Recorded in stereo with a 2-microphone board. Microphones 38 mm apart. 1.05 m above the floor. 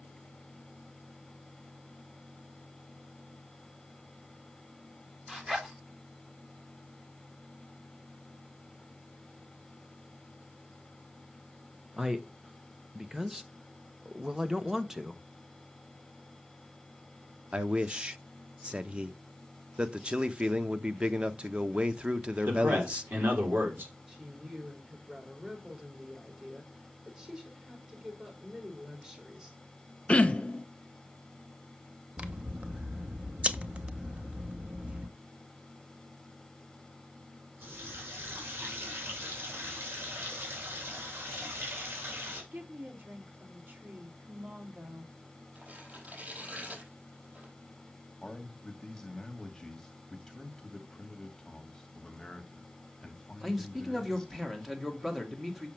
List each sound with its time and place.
5.3 s a zipper: 10° right (ahead or behind), 2.5 m
12.0 s a man speaking: 10° right (ahead or behind), 1.0 m
17.5 s a man speaking: 35° right (ahead or behind), 0.7 m
22.5 s a man speaking: 65° right (ahead or behind), 3 m
24.1 s a woman speaking: 20° right (ahead or behind), 3.5 m
30.1 s throat clearing: 35° left (ahead or behind), 0.5 m
32.2 s scissors: 40° right (ahead or behind), 0.7 m
37.6 s a running tap: 90° right, 3 m
42.5 s a woman speaking: 70° right (ahead or behind), 2.5 m
45.5 s tearing paper: 50° right (ahead or behind), 5 m
48.2 s a man speaking: 15° left (ahead or behind), 1.9 m
53.4 s a man speaking: 5° right (ahead or behind), 1.9 m